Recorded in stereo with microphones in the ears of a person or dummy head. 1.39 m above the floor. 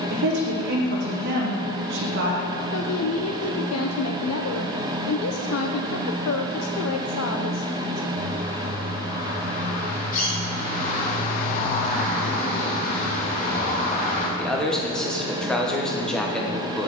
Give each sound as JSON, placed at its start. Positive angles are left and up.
{"t": 0.1, "sound": "a woman speaking", "side_deg": -60, "distance_m": 1.0}
{"t": 2.7, "sound": "a woman speaking", "side_deg": 75, "distance_m": 0.6}
{"t": 8.2, "sound": "a bird", "side_deg": 45, "distance_m": 1.9}
{"t": 14.4, "sound": "a man speaking", "side_deg": 5, "distance_m": 1.3}